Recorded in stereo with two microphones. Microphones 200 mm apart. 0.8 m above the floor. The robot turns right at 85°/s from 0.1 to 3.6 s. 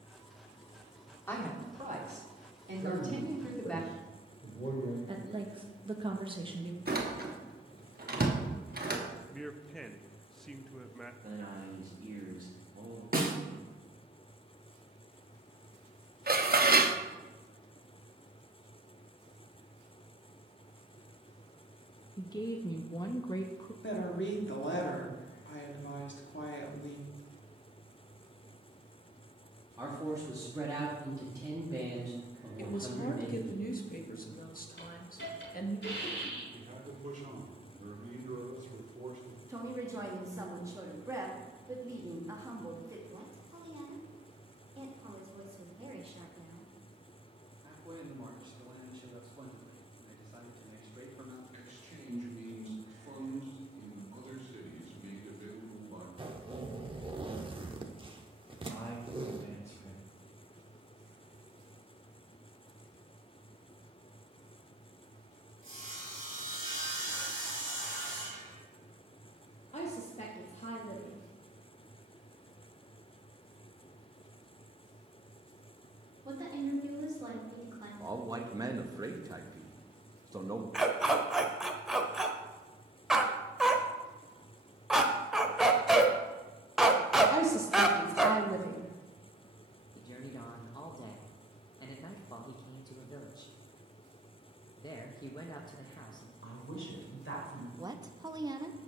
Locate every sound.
1.3 s a woman speaking: 165° left, 1.9 m; by 3.8 s 5° left, 1.9 m
2.8 s a man speaking: 35° right, 2.5 m; by 5.0 s 30° left, 2.5 m
5.1 s a woman speaking: 25° right (ahead or behind), 0.8 m
6.9 s a door slam: 50° right (ahead or behind), 1.1 m
9.3 s a man speaking: centre (ahead or behind), 0.5 m
11.2 s a man speaking: 45° right (ahead or behind), 1.0 m
13.1 s a snare drum: 45° right (ahead or behind), 1.1 m
16.3 s dishes clattering: 50° right (ahead or behind), 0.6 m
22.2 s a woman speaking: 20° left (ahead or behind), 0.5 m
23.8 s a woman speaking: 70° left (ahead or behind), 1.5 m
29.8 s a man speaking: 15° right (ahead or behind), 1.4 m
32.6 s a woman speaking: 45° left (ahead or behind), 1.1 m
34.8 s a hiss: 65° left (ahead or behind), 4 m
36.5 s a man speaking: 40° right (ahead or behind), 1.8 m
39.5 s a woman speaking: 15° right (ahead or behind), 1.3 m
43.1 s a woman speaking: 30° right (ahead or behind), 1.5 m
47.6 s a man speaking: 25° right (ahead or behind), 1.9 m
51.5 s a man speaking: 35° right (ahead or behind), 1.9 m
56.2 s a zipper: 25° right (ahead or behind), 0.7 m
58.7 s a man speaking: 15° left (ahead or behind), 1.1 m
65.6 s sawing: 75° left (ahead or behind), 3.5 m
69.7 s a woman speaking: 35° left (ahead or behind), 1.0 m
76.2 s a woman speaking: 20° right (ahead or behind), 2 m
78.0 s a man speaking: 20° right (ahead or behind), 0.8 m
80.7 s a dog barking: centre (ahead or behind), 0.8 m
87.3 s a woman speaking: 15° right (ahead or behind), 1.0 m
90.0 s a man speaking: 20° left (ahead or behind), 0.7 m
96.4 s a woman speaking: 80° left, 2.5 m
97.8 s a woman speaking: 20° right (ahead or behind), 0.6 m